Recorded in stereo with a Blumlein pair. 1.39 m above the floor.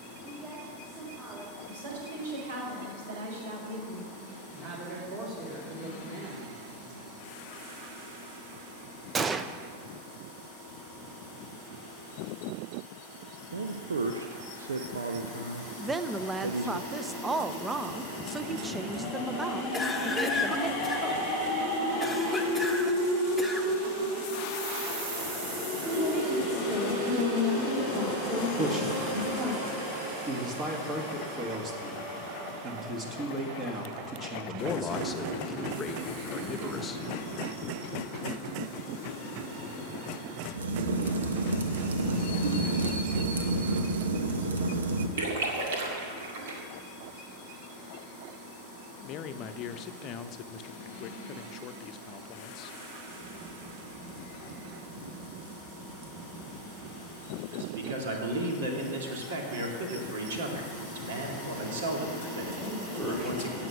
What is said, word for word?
Then the lad thought this all wrong, so he changed them about to keep them in. Push it. It is thy heart that fails thee, and it is too late now to change the warlocks and great carnivorous. Mary, my dear, sit down, said Mister Pickwick, cutting short these compliments. This is because I believe that in this respect we are fitted for each other. It's man, woman, seldom, but any bird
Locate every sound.
0.2 s a woman speaking: 20° right, 3 m
1.7 s a woman speaking: 55° right, 5.5 m
4.5 s a man speaking: 35° right, 6 m
9.2 s a gunshot: 20° right, 0.7 m
13.5 s a man speaking: 70° right, 0.8 m
15.8 s a woman speaking: 15° right, 0.8 m
19.7 s a cough: 5° left, 1.4 m
25.7 s a woman speaking: 25° right, 3.5 m
28.6 s a man speaking: 30° right, 1.8 m
34.5 s a man speaking: 15° left, 1.2 m
40.5 s a crack: 65° right, 1.2 m
45.2 s a splash: 60° right, 2 m
49.0 s a man speaking: 35° left, 0.9 m
53.0 s a crack: 40° right, 1.3 m
57.5 s a man speaking: 60° right, 2.5 m
62.5 s a man speaking: 15° right, 4 m